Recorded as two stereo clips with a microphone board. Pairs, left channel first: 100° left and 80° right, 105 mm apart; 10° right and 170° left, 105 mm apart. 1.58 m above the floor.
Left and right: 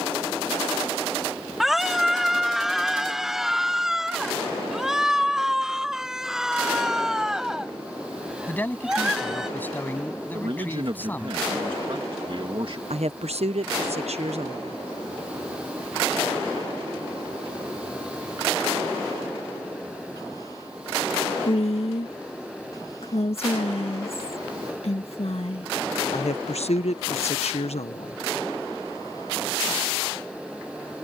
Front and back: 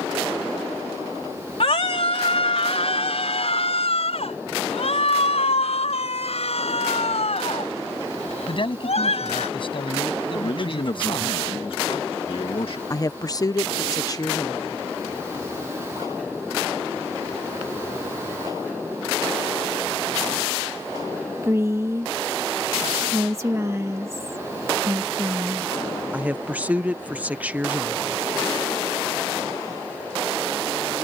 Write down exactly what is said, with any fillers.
I have pursued it for six years already. Breathe, close your eyes, and fly. I have pursued it for six years already.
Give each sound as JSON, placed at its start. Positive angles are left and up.
{"t": 1.6, "sound": "a scream", "azimuth_deg": 10}
{"t": 8.5, "sound": "a man speaking", "azimuth_deg": 30}
{"t": 10.3, "sound": "a man speaking", "azimuth_deg": -45}
{"t": 12.9, "sound": "a woman speaking", "azimuth_deg": -65}
{"t": 21.4, "sound": "a woman speaking", "azimuth_deg": 110}
{"t": 26.1, "sound": "a woman speaking", "azimuth_deg": 95}